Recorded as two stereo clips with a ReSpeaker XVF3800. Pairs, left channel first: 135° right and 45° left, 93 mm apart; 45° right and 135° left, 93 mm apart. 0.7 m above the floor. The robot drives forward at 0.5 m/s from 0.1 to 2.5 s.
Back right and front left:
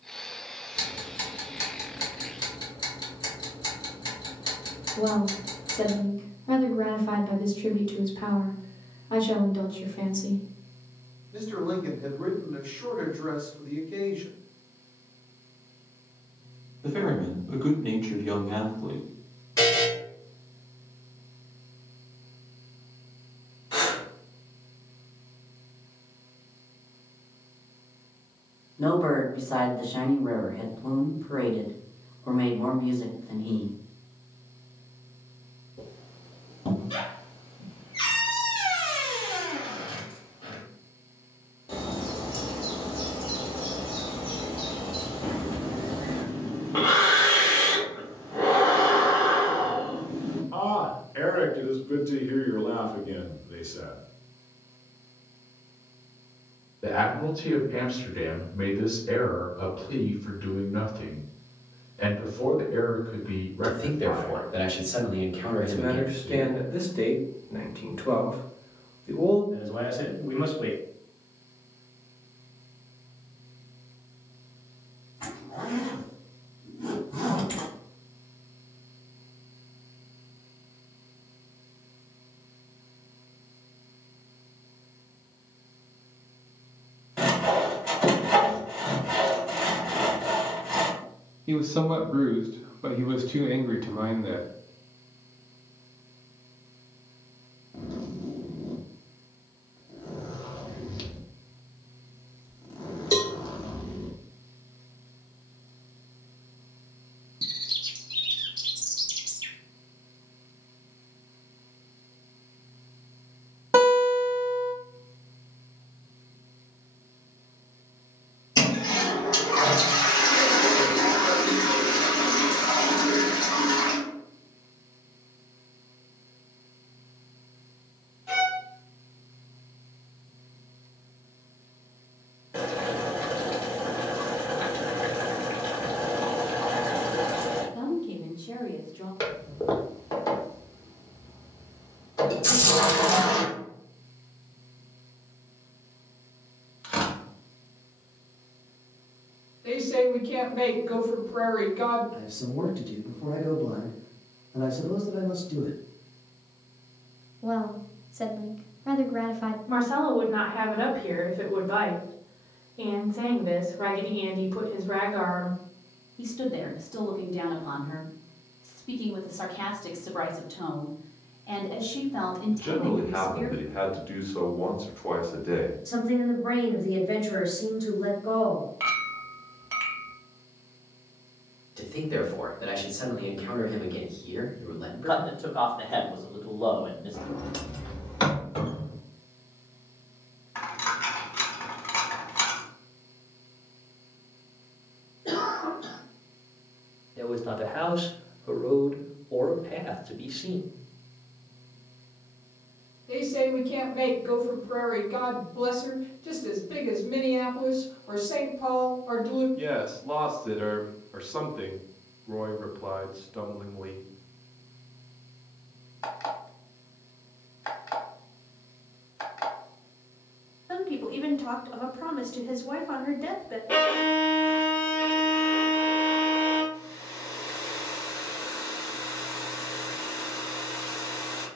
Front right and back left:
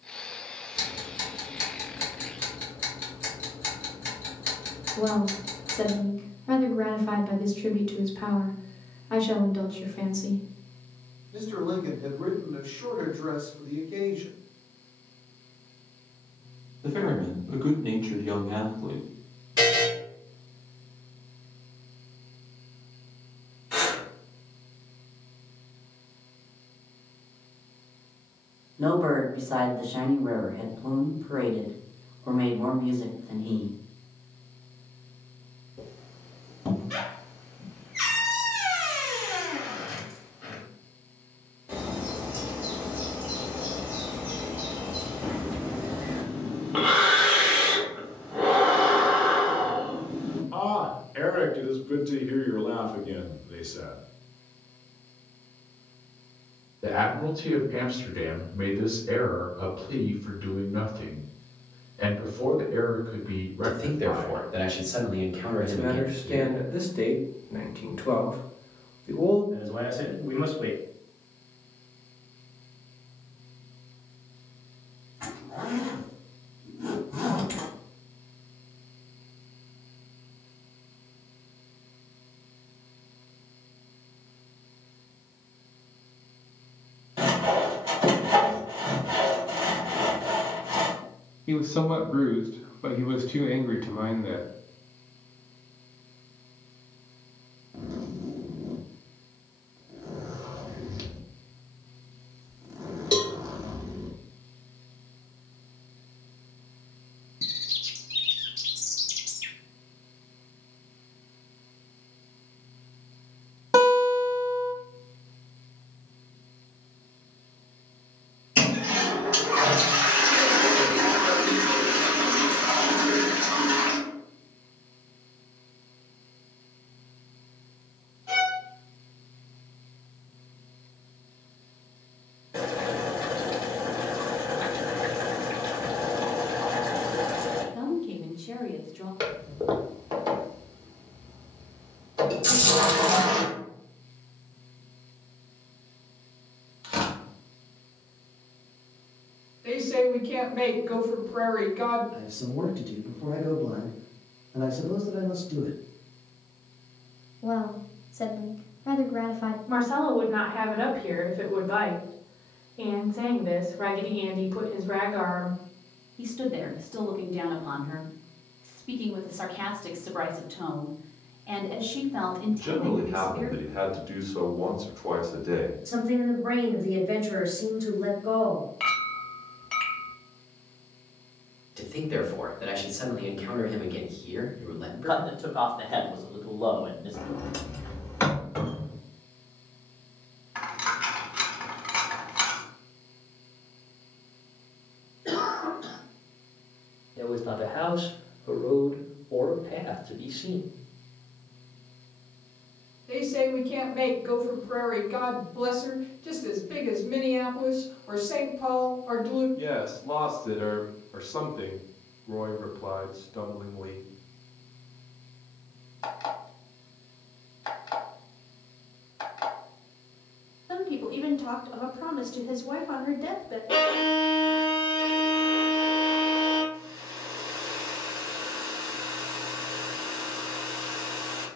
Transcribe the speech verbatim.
"Well," said Link, rather gratified by this tribute to his power, "I shall indulge your fancy." Mister Lincoln had written a short address for the occasion. The ferryman, a good-natured young athlete, No bird beside the shining river had plumed, paraded, or made more music than he. "Ah, Eric, it is good to hear your laugh again," they said. The Admiralty of Amsterdam made this error a plea for doing nothing, and before the error could be rectified... To think, therefore, that I should suddenly encounter him again... As a matter to stand at this date, nineteen twelve, the old... That is why I said we must wait. He was somewhat bruised, but he was too angry to mind that. Came in chariots drawn. They say we can't make Gopher Prairie, God... I have some work to do before I go blind, and I suppose that I must do it. Well, said Link, rather gratified. Marcella would not have it up here if it would bite. And saying this, Raggedy Andy put his rag arm... He stood there, still looking down upon her, speaking with a sarcastic, subrisive tone, and as she felt intending to be severe... It generally happened that he had to do so once or twice a day. Something in the brain of the adventurer seemed to let go. To think, therefore, that I should suddenly encounter him again here, in Roulettenberg? The cut that took off the head was a little low, and Mister There was not a house, a road, or a path to be seen. They say we can't make Gopher Prairie, God bless her, just as big as Minneapolis, or Saint Paul, or Duluth. Yes, lost it, or, or something, Roy replied stumblingly. Some people even talked of a promise to his wife on her deathbed.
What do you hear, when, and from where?
0.8 s ticking: 55° right, 1.1 m; by 6.0 s 115° right, 1.0 m
5.0 s a woman speaking: 130° right, 1.0 m
11.3 s a man speaking: 120° left, 1.3 m
16.8 s a man speaking: 140° left, 1.7 m
19.6 s a buzzer: 175° left, 1.7 m
23.7 s breathing: 130° right, 1.0 m
28.8 s a man speaking: 170° right, 1.5 m
35.8 s a squeak: 135° right, 1.4 m
41.7 s a bird: 155° right, 0.9 m
45.2 s breathing: 150° right, 1.0 m
50.5 s a man speaking: 120° right, 0.8 m
56.8 s a man speaking: 170° left, 2.0 m
63.6 s a man speaking: 165° left, 1.6 m
65.6 s a man speaking: 95° right, 1.0 m
69.5 s a man speaking: 175° right, 1.6 m
75.2 s a zipper: 165° right, 2.0 m
87.2 s sawing: 140° left, 1.3 m
91.5 s a man speaking: 15° left, 0.5 m
97.7 s a zipper: 170° right, 0.6 m
103.1 s a cowbell: 170° left, 0.6 m
107.4 s a bird: 80° left, 0.5 m
113.7 s a guitar: 105° left, 0.7 m
118.6 s a toilet flushing: 160° right, 0.8 m
128.3 s a violin: 125° left, 1.2 m
132.5 s boiling: 110° left, 1.5 m
137.7 s a woman speaking: 135° right, 1.0 m
139.2 s a toilet flushing: 175° left, 0.6 m
142.4 s a dropped coin: 100° right, 0.7 m
146.8 s tearing paper: 150° left, 0.9 m
149.6 s a woman speaking: 140° right, 1.9 m
152.1 s a man speaking: 170° right, 1.7 m
157.4 s a woman speaking: 40° right, 0.6 m
159.7 s a woman speaking: 155° right, 1.5 m
166.2 s a woman speaking: 165° right, 0.9 m
172.5 s a man speaking: 165° left, 0.7 m
175.8 s a woman speaking: 175° right, 1.6 m
178.8 s a clink: 35° left, 0.5 m
181.8 s a man speaking: 130° right, 1.3 m
185.1 s a man speaking: 160° left, 1.5 m
187.1 s a sliding door: 105° right, 0.6 m
188.6 s a cupboard door: 135° right, 1.4 m
190.6 s a dropped coin: 165° right, 0.6 m
195.2 s a cough: 130° right, 1.9 m
197.2 s a man speaking: 50° right, 0.7 m
203.1 s a woman speaking: 135° right, 1.7 m
209.6 s a man speaking: 30° right, 0.5 m
216.0 s an alarm clock: 80° right, 0.7 m
220.7 s a woman speaking: 65° right, 0.8 m
223.7 s a violin: 65° right, 0.5 m
226.7 s a hair dryer: 175° left, 1.0 m